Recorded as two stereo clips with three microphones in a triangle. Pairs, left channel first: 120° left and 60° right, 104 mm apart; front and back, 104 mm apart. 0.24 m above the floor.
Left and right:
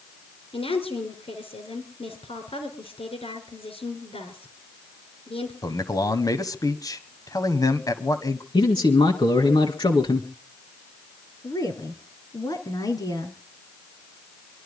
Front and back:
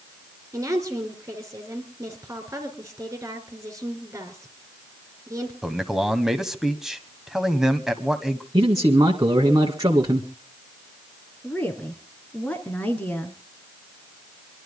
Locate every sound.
0.5 s a woman speaking: 125° left, 4 m
5.6 s a man speaking: 95° left, 1.5 m
8.5 s a man speaking: 135° left, 1.8 m
11.4 s a woman speaking: 75° left, 3.5 m